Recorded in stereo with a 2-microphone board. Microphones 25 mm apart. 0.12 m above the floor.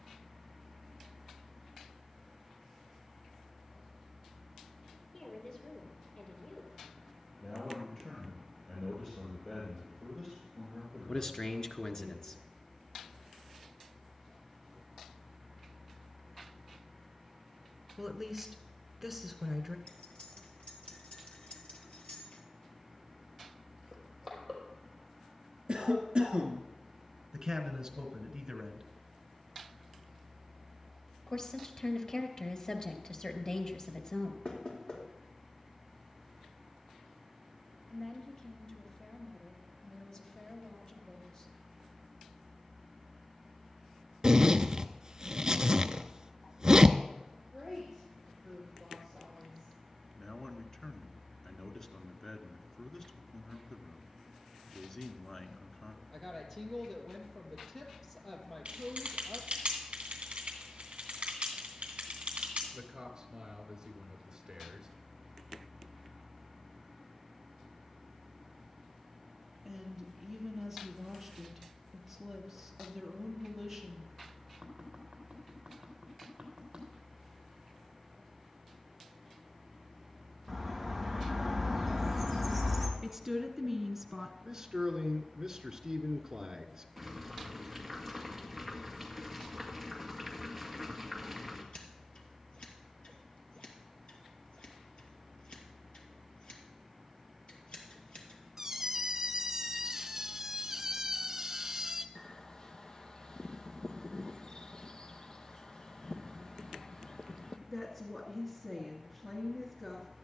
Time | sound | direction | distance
5.1 | a woman speaking | 40° left (ahead or behind) | 3.5 m
7.4 | a man speaking | 15° left (ahead or behind) | 4 m
11.1 | a man speaking | 30° left (ahead or behind) | 1.2 m
18.0 | a woman speaking | 10° right (ahead or behind) | 1.1 m
19.9 | cutlery clinking | 60° left (ahead or behind) | 1.6 m
23.9 | crushing | centre (ahead or behind) | 4.5 m
25.7 | a cough | 50° right (ahead or behind) | 2.5 m
27.3 | a man speaking | 30° right (ahead or behind) | 1.2 m
31.3 | a woman speaking | 35° left (ahead or behind) | 2 m
34.5 | knocking | 45° left (ahead or behind) | 4 m
37.9 | a woman speaking | 35° left (ahead or behind) | 2 m
44.2 | a zipper | 35° right (ahead or behind) | 0.5 m
47.5 | a woman speaking | centre (ahead or behind) | 5.5 m
50.2 | a man speaking | 25° left (ahead or behind) | 1.1 m
56.1 | a woman speaking | 15° left (ahead or behind) | 2.5 m
58.6 | typing on a keyboard | 55° right (ahead or behind) | 2.5 m
62.7 | a man speaking | 30° right (ahead or behind) | 2 m
69.7 | a woman speaking | 5° right (ahead or behind) | 3 m
74.6 | tapping | 40° right (ahead or behind) | 3.5 m
80.5 | a bird | centre (ahead or behind) | 3 m
83.0 | a woman speaking | 15° right (ahead or behind) | 1.3 m
84.4 | a man speaking | 20° right (ahead or behind) | 1.1 m
87.0 | boiling | centre (ahead or behind) | 2 m
91.7 | scissors | 55° left (ahead or behind) | 2.5 m
98.6 | a squeak | 20° right (ahead or behind) | 0.7 m
102.2 | a bird | 35° left (ahead or behind) | 1.1 m
107.7 | a woman speaking | 10° left (ahead or behind) | 1.9 m